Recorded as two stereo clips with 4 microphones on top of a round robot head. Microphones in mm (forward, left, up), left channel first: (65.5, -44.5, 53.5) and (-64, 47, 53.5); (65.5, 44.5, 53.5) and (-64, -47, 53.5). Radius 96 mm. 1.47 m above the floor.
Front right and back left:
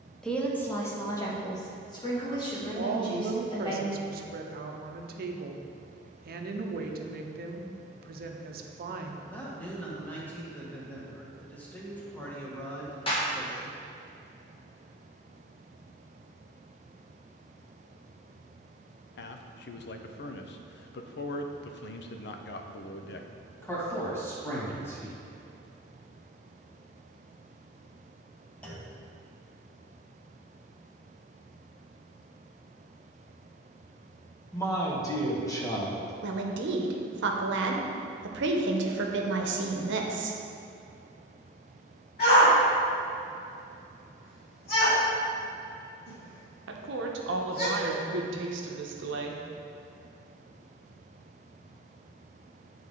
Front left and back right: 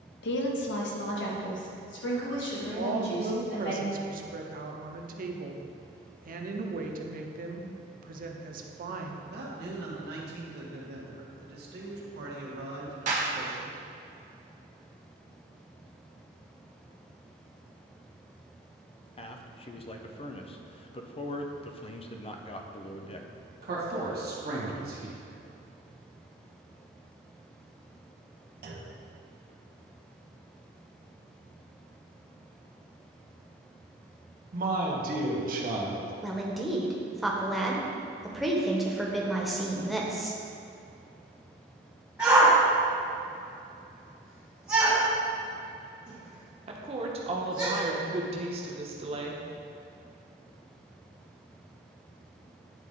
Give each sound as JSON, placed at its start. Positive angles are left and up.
{"t": 0.2, "sound": "a woman speaking", "azimuth_deg": 50, "distance_m": 0.7}
{"t": 2.8, "sound": "a woman speaking", "azimuth_deg": 175, "distance_m": 0.8}
{"t": 9.2, "sound": "a man speaking", "azimuth_deg": -115, "distance_m": 1.4}
{"t": 13.1, "sound": "a clap", "azimuth_deg": -95, "distance_m": 1.4}
{"t": 19.2, "sound": "a man speaking", "azimuth_deg": -20, "distance_m": 0.6}
{"t": 23.6, "sound": "a man speaking", "azimuth_deg": -110, "distance_m": 2.0}
{"t": 28.6, "sound": "a clunk", "azimuth_deg": -120, "distance_m": 1.1}
{"t": 34.5, "sound": "a man speaking", "azimuth_deg": -105, "distance_m": 1.2}
{"t": 36.2, "sound": "a woman speaking", "azimuth_deg": 125, "distance_m": 0.8}
{"t": 42.2, "sound": "a shout", "azimuth_deg": -65, "distance_m": 2.0}
{"t": 46.7, "sound": "a woman speaking", "azimuth_deg": 160, "distance_m": 0.8}